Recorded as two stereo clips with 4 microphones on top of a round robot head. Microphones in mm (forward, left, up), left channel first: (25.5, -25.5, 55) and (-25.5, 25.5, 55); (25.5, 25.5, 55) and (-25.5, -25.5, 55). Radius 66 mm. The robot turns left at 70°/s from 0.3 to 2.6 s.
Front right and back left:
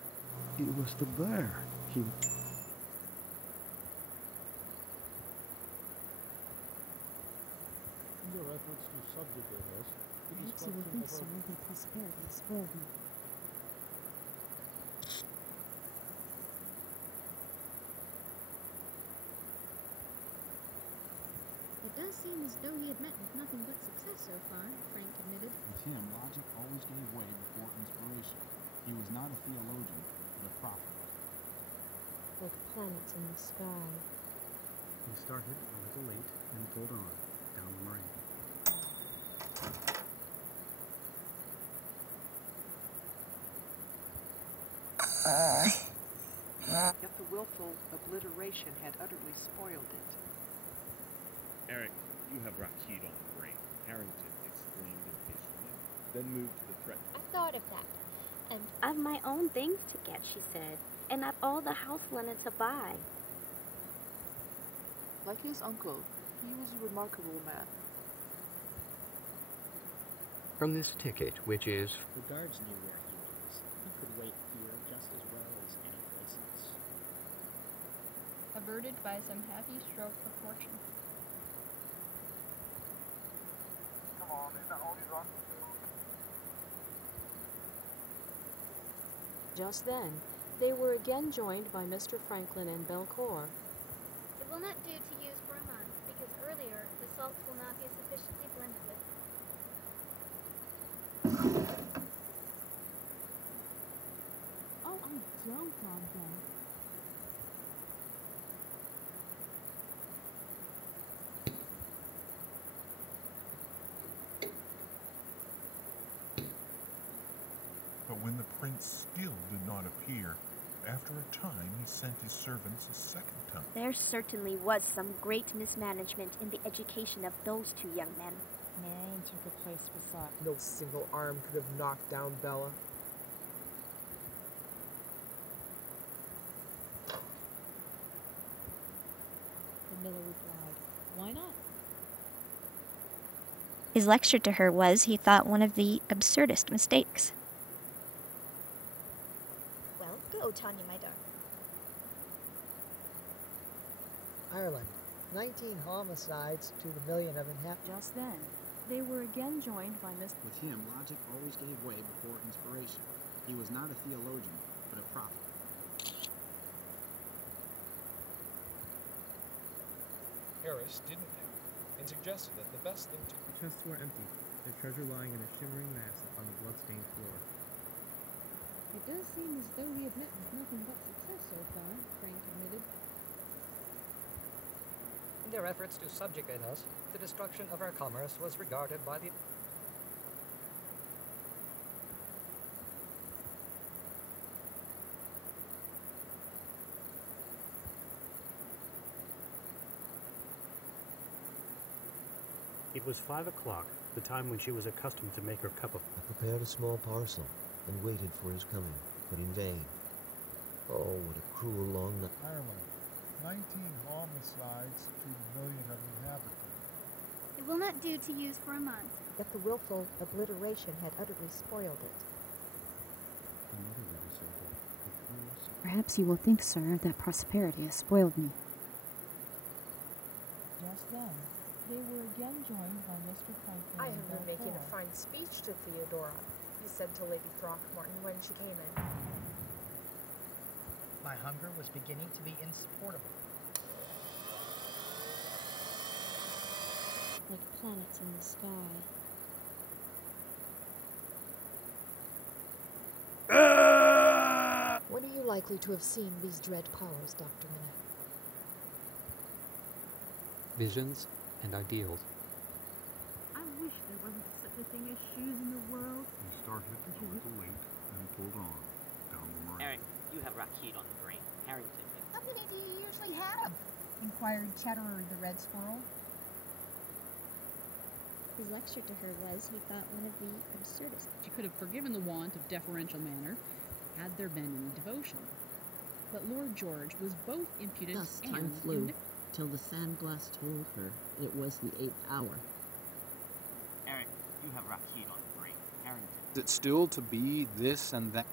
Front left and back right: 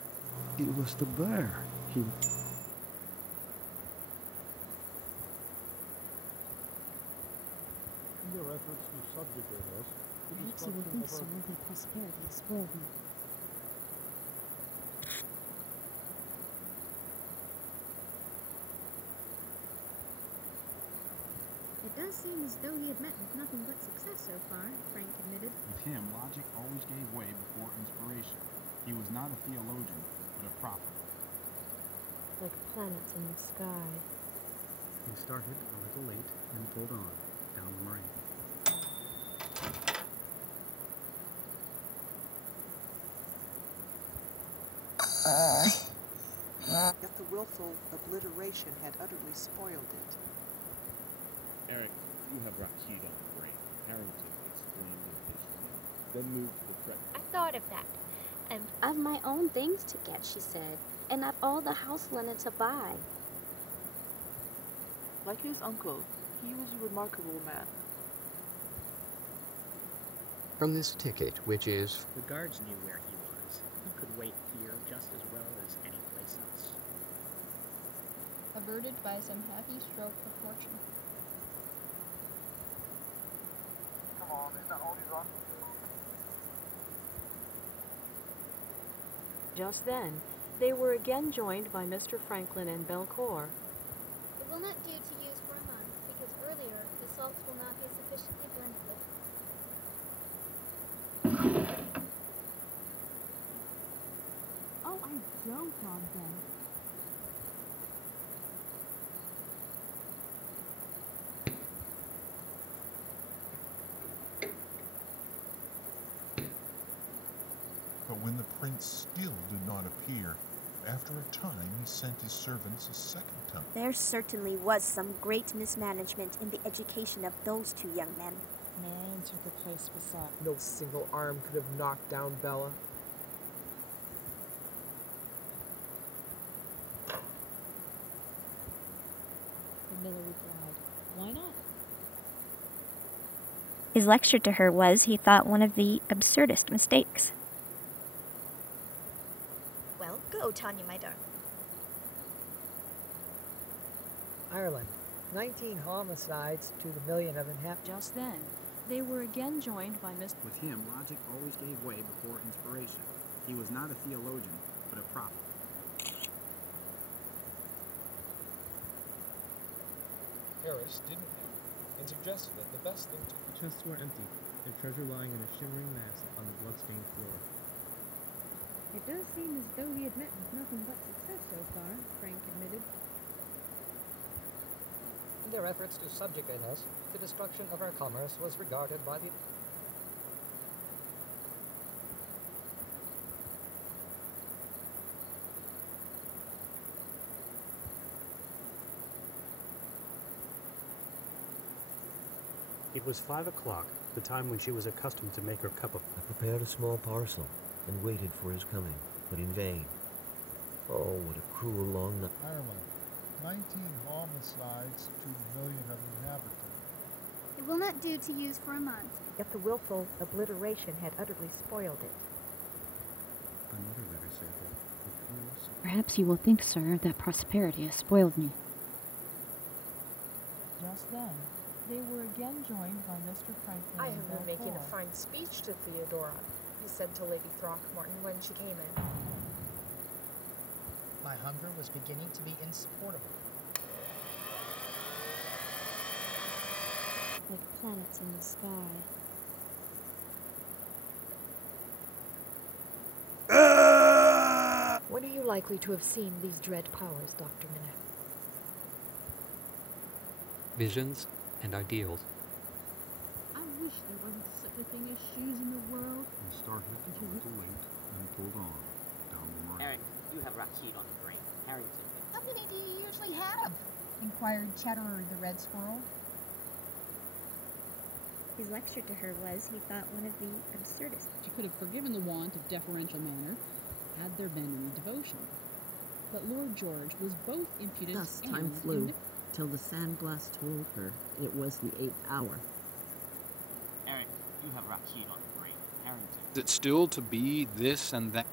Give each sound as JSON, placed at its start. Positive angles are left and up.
{"t": 0.6, "sound": "a man speaking", "azimuth_deg": -50}
{"t": 2.2, "sound": "a bicycle bell", "azimuth_deg": -140}
{"t": 8.2, "sound": "a man speaking", "azimuth_deg": 115}
{"t": 10.3, "sound": "a woman speaking", "azimuth_deg": 5}
{"t": 15.0, "sound": "tape being pulled", "azimuth_deg": -20}
{"t": 21.8, "sound": "a woman speaking", "azimuth_deg": 170}
{"t": 25.7, "sound": "a man speaking", "azimuth_deg": -60}
{"t": 32.4, "sound": "a woman speaking", "azimuth_deg": -75}
{"t": 35.1, "sound": "a man speaking", "azimuth_deg": 0}
{"t": 38.7, "sound": "a microwave", "azimuth_deg": 150}
{"t": 45.0, "sound": "breathing", "azimuth_deg": 80}
{"t": 47.0, "sound": "a woman speaking", "azimuth_deg": -110}
{"t": 51.7, "sound": "a man speaking", "azimuth_deg": -140}
{"t": 57.1, "sound": "a woman speaking", "azimuth_deg": -60}
{"t": 58.8, "sound": "a woman speaking", "azimuth_deg": -110}
{"t": 65.2, "sound": "a woman speaking", "azimuth_deg": 100}
{"t": 70.6, "sound": "a man speaking", "azimuth_deg": -110}
{"t": 72.2, "sound": "a man speaking", "azimuth_deg": -55}
{"t": 78.5, "sound": "a woman speaking", "azimuth_deg": -155}
{"t": 84.2, "sound": "a man speaking", "azimuth_deg": 5}
{"t": 89.6, "sound": "a woman speaking", "azimuth_deg": -20}
{"t": 94.4, "sound": "a woman speaking", "azimuth_deg": -150}
{"t": 101.2, "sound": "a drawer", "azimuth_deg": 160}
{"t": 104.8, "sound": "a woman speaking", "azimuth_deg": -20}
{"t": 111.5, "sound": "a rattle", "azimuth_deg": 150}
{"t": 118.1, "sound": "a man speaking", "azimuth_deg": 15}
{"t": 123.8, "sound": "a woman speaking", "azimuth_deg": -100}
{"t": 128.8, "sound": "a woman speaking", "azimuth_deg": -115}
{"t": 130.4, "sound": "a woman speaking", "azimuth_deg": 0}
{"t": 137.0, "sound": "a microwave", "azimuth_deg": 170}
{"t": 139.9, "sound": "a woman speaking", "azimuth_deg": 60}
{"t": 143.9, "sound": "a woman speaking", "azimuth_deg": 70}
{"t": 150.0, "sound": "a woman speaking", "azimuth_deg": -45}
{"t": 154.5, "sound": "a man speaking", "azimuth_deg": -80}
{"t": 157.8, "sound": "a woman speaking", "azimuth_deg": 135}
{"t": 160.4, "sound": "a man speaking", "azimuth_deg": 105}
{"t": 166.0, "sound": "a camera shutter", "azimuth_deg": -15}
{"t": 170.6, "sound": "a man speaking", "azimuth_deg": 45}
{"t": 173.5, "sound": "a man speaking", "azimuth_deg": 15}
{"t": 178.9, "sound": "a woman speaking", "azimuth_deg": 160}
{"t": 185.4, "sound": "a man speaking", "azimuth_deg": -140}
{"t": 202.9, "sound": "a man speaking", "azimuth_deg": 10}
{"t": 206.2, "sound": "a man speaking", "azimuth_deg": 165}
{"t": 212.4, "sound": "a man speaking", "azimuth_deg": 5}
{"t": 217.6, "sound": "a woman speaking", "azimuth_deg": 85}
{"t": 219.4, "sound": "a woman speaking", "azimuth_deg": -70}
{"t": 223.7, "sound": "a man speaking", "azimuth_deg": -35}
{"t": 225.8, "sound": "a woman speaking", "azimuth_deg": -15}
{"t": 230.8, "sound": "a woman speaking", "azimuth_deg": 130}
{"t": 234.0, "sound": "a woman speaking", "azimuth_deg": -90}
{"t": 239.0, "sound": "an explosion", "azimuth_deg": -155}
{"t": 241.2, "sound": "a man speaking", "azimuth_deg": -115}
{"t": 243.8, "sound": "a blender", "azimuth_deg": 120}
{"t": 247.5, "sound": "a woman speaking", "azimuth_deg": 170}
{"t": 253.5, "sound": "a shout", "azimuth_deg": -105}
{"t": 255.1, "sound": "a woman speaking", "azimuth_deg": -65}
{"t": 260.8, "sound": "a man speaking", "azimuth_deg": 140}
{"t": 263.5, "sound": "a woman speaking", "azimuth_deg": -110}
{"t": 266.4, "sound": "a man speaking", "azimuth_deg": -110}
{"t": 269.8, "sound": "a man speaking", "azimuth_deg": 70}
{"t": 272.3, "sound": "a woman speaking", "azimuth_deg": 5}
{"t": 278.6, "sound": "a woman speaking", "azimuth_deg": -20}
{"t": 281.4, "sound": "a woman speaking", "azimuth_deg": -140}
{"t": 288.1, "sound": "a woman speaking", "azimuth_deg": 170}
{"t": 294.1, "sound": "a man speaking", "azimuth_deg": -105}
{"t": 296.6, "sound": "a man speaking", "azimuth_deg": 145}